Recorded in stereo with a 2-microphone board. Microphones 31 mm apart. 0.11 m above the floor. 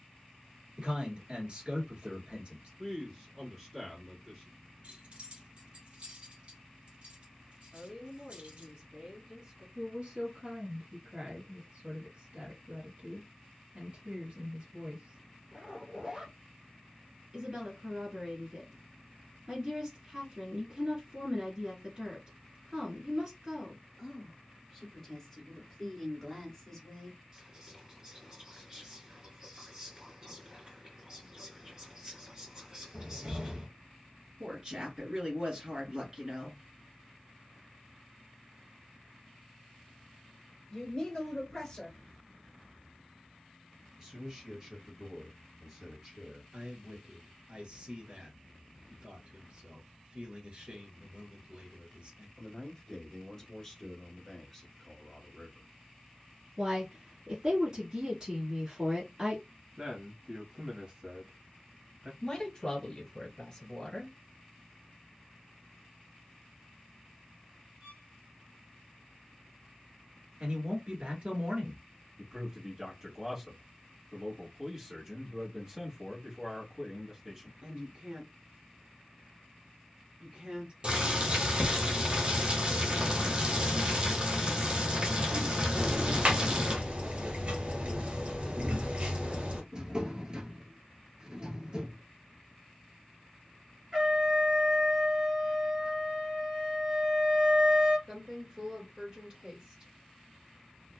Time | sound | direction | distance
0.8 | a man speaking | 35° right (ahead or behind) | 1.4 m
2.8 | a man speaking | 10° right (ahead or behind) | 1.8 m
4.8 | keys jangling | 40° right (ahead or behind) | 1.3 m
7.7 | a woman speaking | 25° right (ahead or behind) | 1.8 m
9.8 | a woman speaking | 40° right (ahead or behind) | 1.8 m
15.5 | a zipper | 20° right (ahead or behind) | 1.1 m
17.3 | a woman speaking | 25° right (ahead or behind) | 1.4 m
24.0 | a woman speaking | 10° left (ahead or behind) | 1.5 m
27.3 | whispering | 20° right (ahead or behind) | 1.5 m
32.9 | a cupboard door | 40° right (ahead or behind) | 1.4 m
34.4 | a woman speaking | 25° right (ahead or behind) | 1.7 m
40.7 | a woman speaking | 20° left (ahead or behind) | 1.4 m
44.0 | a man speaking | 20° right (ahead or behind) | 1.9 m
46.5 | a man speaking | 40° right (ahead or behind) | 1.3 m
52.4 | a man speaking | 15° left (ahead or behind) | 1.2 m
56.6 | a woman speaking | 25° right (ahead or behind) | 1.3 m
59.8 | a man speaking | 25° right (ahead or behind) | 1.4 m
62.2 | a man speaking | 25° left (ahead or behind) | 1.6 m
67.8 | a violin | 25° right (ahead or behind) | 1.9 m
70.4 | a man speaking | 40° right (ahead or behind) | 1.3 m
72.2 | a man speaking | 20° right (ahead or behind) | 1.2 m
77.6 | a woman speaking | 35° right (ahead or behind) | 1.4 m
80.8 | boiling | 35° right (ahead or behind) | 1.3 m
85.8 | ticking | 45° right (ahead or behind) | 1.3 m
89.7 | a drawer | 25° right (ahead or behind) | 0.7 m
93.9 | a trumpet | 25° right (ahead or behind) | 2 m
98.1 | a woman speaking | 25° right (ahead or behind) | 1.7 m